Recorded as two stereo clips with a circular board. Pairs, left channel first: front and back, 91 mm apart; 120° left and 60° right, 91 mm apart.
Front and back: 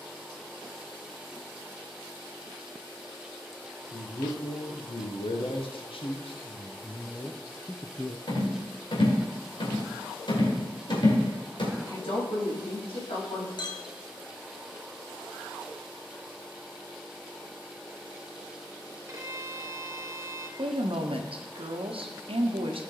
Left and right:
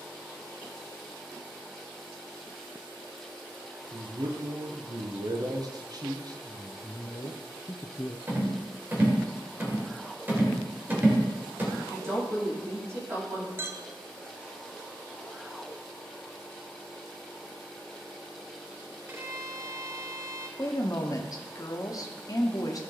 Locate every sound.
3.9 s a man speaking: 15° right, 1.2 m
6.8 s a man speaking: 70° left, 0.6 m
8.3 s a rattle: 5° left, 2 m
11.8 s a woman speaking: straight ahead, 3 m
13.6 s a clink: 5° right, 0.7 m
19.1 s a violin: 125° right, 0.8 m
20.6 s a woman speaking: 170° left, 0.9 m